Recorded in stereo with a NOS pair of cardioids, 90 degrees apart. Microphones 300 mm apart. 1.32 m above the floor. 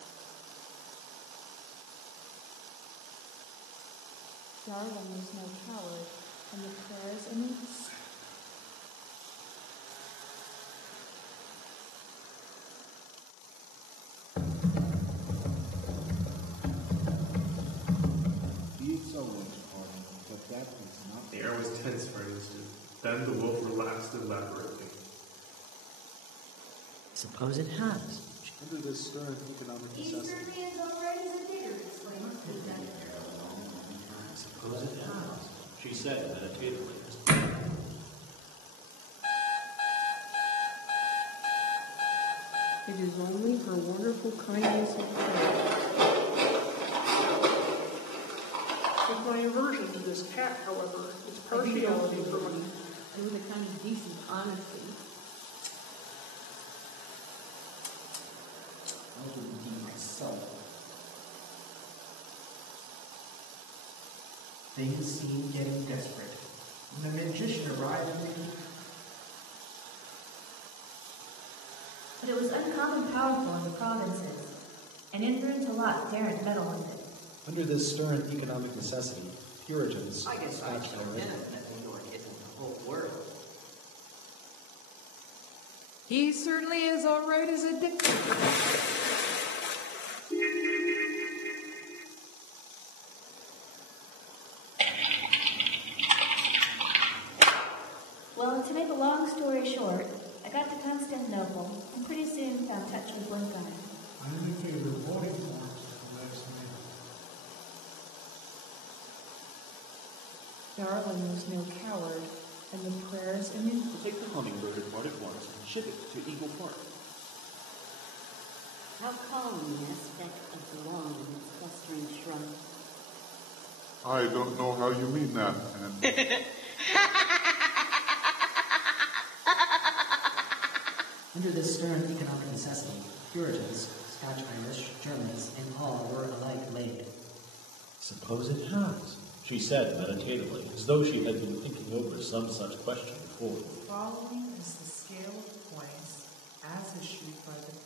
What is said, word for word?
Darwin was no coward, and the presence The air was tense for an instant. Then the wolf relaxed elaborately. Suppose it has. Under this stern economic necessity. Easterby is already the digger disclaimer. Suppose it has. She said meditatively. It is only her wonderful kindness of heart. My aversion to this cat, however, is partiality for money. It was a kind of decent honesty. I will redeem myself. Things seemed getting desperate when the magician arrived and me. But it was uncommon powerful in the provinces, and in Bryn Talat daren't meddle with it. Under this stern economic necessity, Puritans... I guess I don't know that New York isn't the whole world. He certainly is all right as a dictator. Well, to make a long story short, I got to Constantinople and pretty soon found touch with Blenkiron. I'm in favor of voting for him. Darwin was no coward, and the prayers in him... Take the hummingbird apart at once and ship it to Eagle Park. How calm the aspect of the lawn in its clustering shrub. I don't know how you mean that, Anne. Under this stern economic necessity, Puritans, Scotch-Irish, Germans, and all were alike laid. Suppose it has. She said meditatively, as though she had been thinking over some such question before. Following is the scale of points, as issued by the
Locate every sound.
4.7 s a woman speaking: 15° left, 0.6 m
7.7 s whispering: 65° right, 1.2 m
14.4 s typing on a keyboard: 30° left, 1.0 m
18.8 s a man speaking: 30° right, 0.7 m
21.3 s a man speaking: 60° right, 0.9 m
27.2 s a man speaking: 70° right, 0.6 m
28.6 s a man speaking: 15° left, 0.7 m
29.9 s a woman speaking: 70° right, 1.5 m
32.1 s a man speaking: 70° right, 1.9 m
34.4 s a man speaking: 65° right, 1.2 m
37.3 s a door slam: 70° right, 2.0 m
39.2 s an alarm clock: 25° left, 1.1 m
42.9 s a woman speaking: 40° left, 0.6 m
44.5 s dishes clattering: 70° right, 2.0 m
49.1 s a woman speaking: 35° left, 0.9 m
51.5 s a woman speaking: 70° right, 0.6 m
55.6 s a camera shutter: 25° left, 1.1 m
59.1 s a man speaking: 60° right, 1.7 m
64.8 s a man speaking: 65° right, 1.9 m
72.2 s a woman speaking: 55° right, 1.4 m
77.5 s a man speaking: 20° right, 0.9 m
80.2 s a woman speaking: 70° right, 1.3 m
86.1 s a woman speaking: 65° left, 0.5 m
88.0 s a splash: 40° left, 0.6 m
90.3 s a ringtone: 10° left, 0.6 m
94.8 s typing on a keyboard: 25° right, 0.6 m
98.4 s a woman speaking: 25° left, 1.1 m
104.2 s a man speaking: 65° right, 1.7 m
110.8 s a woman speaking: 30° right, 1.0 m
113.9 s a man speaking: 20° right, 0.7 m
119.0 s a woman speaking: 25° right, 0.8 m
124.0 s a man speaking: 5° right, 0.7 m
126.0 s laughter: 5° left, 0.7 m
131.3 s a man speaking: 55° right, 1.4 m
138.0 s a man speaking: 20° right, 0.9 m
143.7 s a woman speaking: 50° right, 1.2 m